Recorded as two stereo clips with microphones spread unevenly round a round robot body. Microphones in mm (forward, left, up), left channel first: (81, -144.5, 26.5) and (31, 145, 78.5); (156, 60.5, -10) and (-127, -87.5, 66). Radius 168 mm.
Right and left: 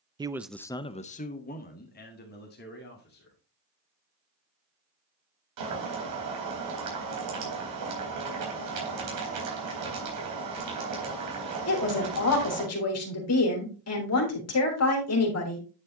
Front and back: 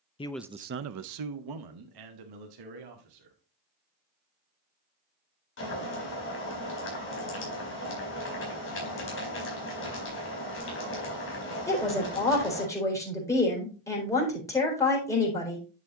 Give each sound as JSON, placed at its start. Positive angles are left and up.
{"t": 0.2, "sound": "a man speaking", "azimuth_deg": 20, "distance_m": 0.5}
{"t": 5.6, "sound": "boiling", "azimuth_deg": 80, "distance_m": 4.0}
{"t": 11.7, "sound": "a woman speaking", "azimuth_deg": -50, "distance_m": 3.5}